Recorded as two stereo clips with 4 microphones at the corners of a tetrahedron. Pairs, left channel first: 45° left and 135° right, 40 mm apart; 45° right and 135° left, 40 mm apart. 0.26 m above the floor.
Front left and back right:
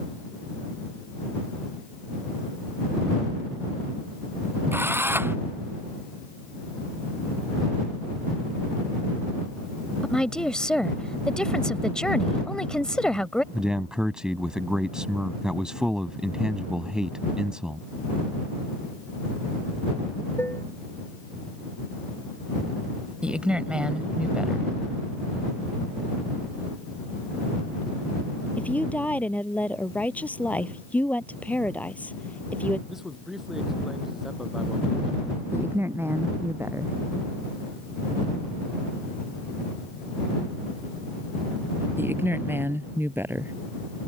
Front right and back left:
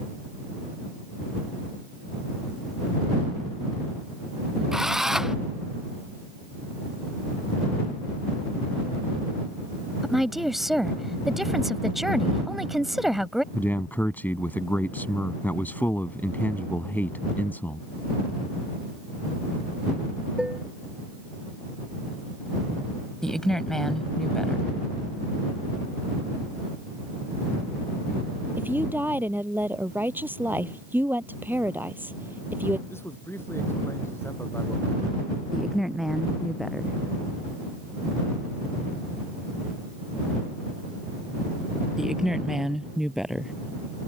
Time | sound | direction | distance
4.7 | a drill | 150° right | ?
10.0 | a woman speaking | 60° left | ?
13.5 | a man speaking | 70° right | ?
20.4 | dishes clattering | 70° left | ?
23.2 | a woman speaking | 115° right | ?
28.6 | a woman speaking | 95° left | ?
32.9 | a man speaking | 50° right | ?
35.5 | a woman speaking | 145° right | ?
42.0 | a woman speaking | 150° right | ?